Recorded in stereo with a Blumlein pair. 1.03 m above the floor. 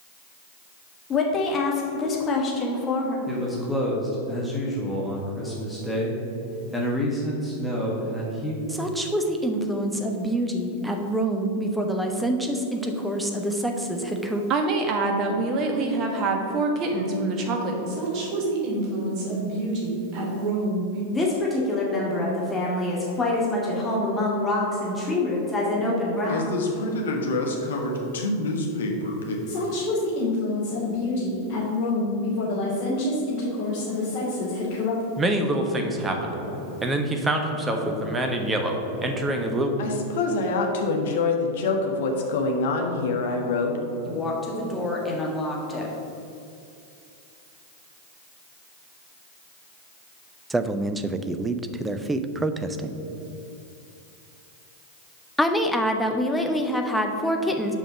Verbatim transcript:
Would they ask this question for her? It was closed, as usual, on Christmas Day, and a recent snow had heaped. Such was the influence of beauty at Rome before the licentious intercourse of the sexes had occurred. I may add that we lately have had four kittens from the chocolate. Such was the influence of beauty at Rome. This particular member of the family is quite as much at home among rocks and tree roots as in open ground. As this printed address covered two newspaper pages. Such was the influence of beauty at Rome before the licentious intercourse of the sexes had corrupted. Many little things happened. And then he found himself with the man in yellow, entering a little... I suppose I ought to enjoy the joke of what's going on here, I wrote. He walked to the door and unlocked it. Several Mensheviki leaped to their feet, protesting. I may add that we lately have had four kittens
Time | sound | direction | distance
1.1 | a woman speaking | 25° left | 1.8 m
3.3 | a man speaking | straight ahead | 1.7 m
8.7 | a woman speaking | 5° right | 1.0 m
14.5 | a woman speaking | 35° right | 1.4 m
17.9 | a woman speaking | 40° right | 3 m
21.1 | a woman speaking | 10° left | 2 m
26.3 | a man speaking | 65° left | 1.4 m
29.5 | a woman speaking | 40° left | 3 m
35.2 | a man speaking | 15° right | 1.2 m
39.8 | a woman speaking | 55° left | 1.3 m
44.0 | a woman speaking | 10° left | 1.9 m
50.5 | a man speaking | 10° right | 0.6 m
55.4 | a woman speaking | 5° left | 0.9 m